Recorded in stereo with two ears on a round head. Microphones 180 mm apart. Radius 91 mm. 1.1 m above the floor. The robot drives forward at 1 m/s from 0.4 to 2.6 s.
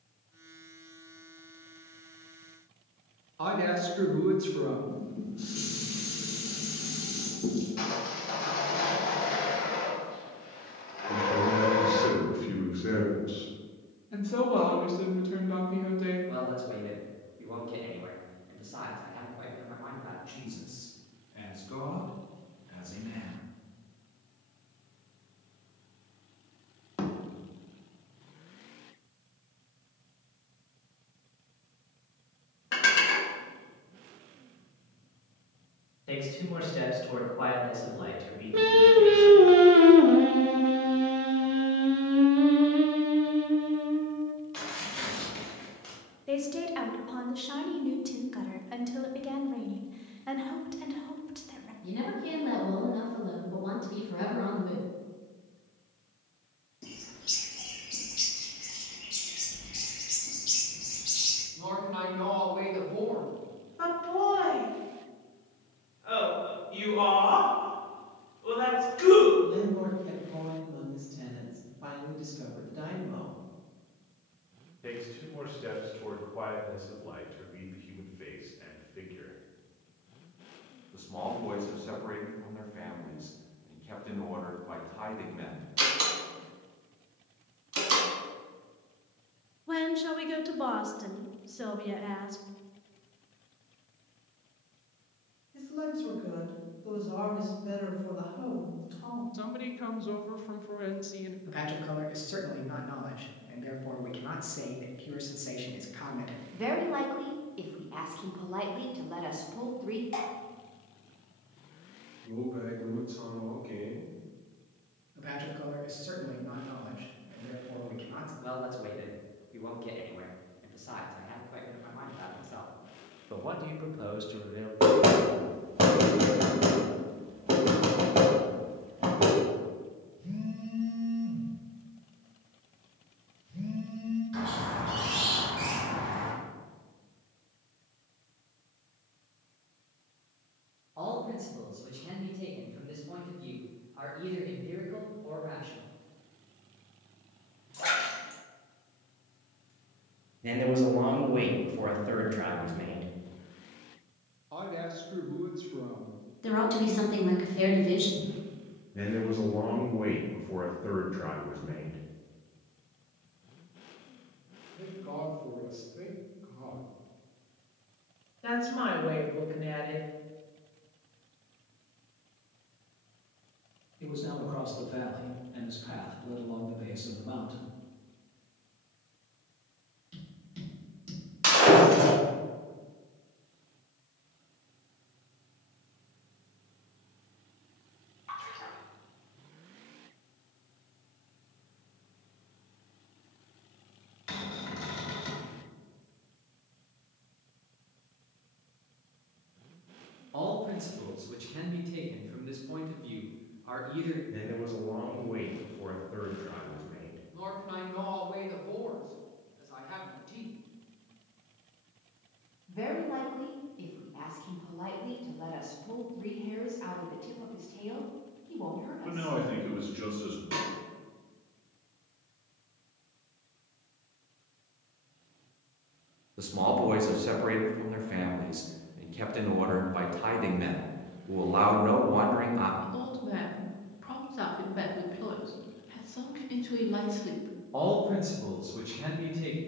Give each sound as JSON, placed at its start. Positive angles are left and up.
{"t": 3.4, "sound": "a woman speaking", "side_deg": -70, "distance_m": 1.0}
{"t": 4.9, "sound": "dishes clattering", "side_deg": 75, "distance_m": 1.2}
{"t": 7.8, "sound": "sawing", "side_deg": 45, "distance_m": 1.0}
{"t": 11.1, "sound": "a man speaking", "side_deg": 55, "distance_m": 1.1}
{"t": 14.1, "sound": "a woman speaking", "side_deg": 30, "distance_m": 0.7}
{"t": 16.3, "sound": "a man speaking", "side_deg": -25, "distance_m": 1.7}
{"t": 20.2, "sound": "a man speaking", "side_deg": 85, "distance_m": 1.5}
{"t": 27.0, "sound": "a thud", "side_deg": 30, "distance_m": 0.7}
{"t": 32.7, "sound": "dishes clattering", "side_deg": 65, "distance_m": 1.0}
{"t": 36.1, "sound": "a man speaking", "side_deg": 75, "distance_m": 1.6}
{"t": 38.5, "sound": "singing", "side_deg": -65, "distance_m": 0.5}
{"t": 44.5, "sound": "tearing paper", "side_deg": 5, "distance_m": 1.4}
{"t": 46.3, "sound": "a woman speaking", "side_deg": 0, "distance_m": 0.8}
{"t": 51.8, "sound": "a woman speaking", "side_deg": 40, "distance_m": 1.1}
{"t": 56.8, "sound": "a bird", "side_deg": 45, "distance_m": 1.4}
{"t": 61.5, "sound": "a woman speaking", "side_deg": -25, "distance_m": 1.7}
{"t": 63.8, "sound": "laughter", "side_deg": 60, "distance_m": 1.5}
{"t": 69.4, "sound": "a woman speaking", "side_deg": -15, "distance_m": 1.6}
{"t": 74.8, "sound": "a man speaking", "side_deg": 10, "distance_m": 1.3}
{"t": 80.9, "sound": "a man speaking", "side_deg": 10, "distance_m": 1.1}
{"t": 85.8, "sound": "a door slam", "side_deg": -70, "distance_m": 1.3}
{"t": 89.7, "sound": "a woman speaking", "side_deg": 0, "distance_m": 0.6}
{"t": 95.5, "sound": "a woman speaking", "side_deg": 50, "distance_m": 2.0}
{"t": 99.3, "sound": "a woman speaking", "side_deg": 60, "distance_m": 0.5}
{"t": 101.5, "sound": "a man speaking", "side_deg": 70, "distance_m": 1.0}
{"t": 106.5, "sound": "a woman speaking", "side_deg": -5, "distance_m": 1.0}
{"t": 110.1, "sound": "dripping", "side_deg": 45, "distance_m": 1.8}
{"t": 112.2, "sound": "a man speaking", "side_deg": -10, "distance_m": 1.6}
{"t": 115.2, "sound": "a man speaking", "side_deg": -50, "distance_m": 1.3}
{"t": 118.4, "sound": "a man speaking", "side_deg": 40, "distance_m": 1.2}
{"t": 123.3, "sound": "a man speaking", "side_deg": -20, "distance_m": 0.5}
{"t": 124.8, "sound": "knocking", "side_deg": -30, "distance_m": 0.7}
{"t": 130.2, "sound": "a phone buzzing", "side_deg": -30, "distance_m": 2.0}
{"t": 134.3, "sound": "a squeak", "side_deg": -60, "distance_m": 1.8}
{"t": 141.0, "sound": "a man speaking", "side_deg": -15, "distance_m": 1.1}
{"t": 147.7, "sound": "a splash", "side_deg": 55, "distance_m": 1.8}
{"t": 150.4, "sound": "a man speaking", "side_deg": -40, "distance_m": 0.9}
{"t": 154.5, "sound": "a woman speaking", "side_deg": -20, "distance_m": 0.6}
{"t": 156.4, "sound": "a woman speaking", "side_deg": 70, "distance_m": 1.4}
{"t": 158.9, "sound": "a man speaking", "side_deg": 10, "distance_m": 0.6}
{"t": 164.8, "sound": "a man speaking", "side_deg": 5, "distance_m": 2.0}
{"t": 168.4, "sound": "a woman speaking", "side_deg": 35, "distance_m": 1.5}
{"t": 174.0, "sound": "a man speaking", "side_deg": 60, "distance_m": 1.9}
{"t": 180.1, "sound": "tapping", "side_deg": -35, "distance_m": 1.7}
{"t": 181.4, "sound": "breaking glass", "side_deg": -45, "distance_m": 1.5}
{"t": 188.3, "sound": "a splash", "side_deg": 35, "distance_m": 1.6}
{"t": 194.3, "sound": "a cupboard door", "side_deg": 65, "distance_m": 1.4}
{"t": 200.3, "sound": "a man speaking", "side_deg": -65, "distance_m": 0.5}
{"t": 204.3, "sound": "a man speaking", "side_deg": 15, "distance_m": 0.7}
{"t": 207.3, "sound": "a woman speaking", "side_deg": 60, "distance_m": 1.3}
{"t": 212.7, "sound": "a woman speaking", "side_deg": 25, "distance_m": 0.9}
{"t": 219.0, "sound": "a man speaking", "side_deg": -10, "distance_m": 1.6}
{"t": 220.5, "sound": "a snare drum", "side_deg": -70, "distance_m": 1.4}
{"t": 226.4, "sound": "a man speaking", "side_deg": -45, "distance_m": 0.6}
{"t": 232.8, "sound": "a woman speaking", "side_deg": 55, "distance_m": 0.9}
{"t": 237.7, "sound": "a man speaking", "side_deg": -10, "distance_m": 0.7}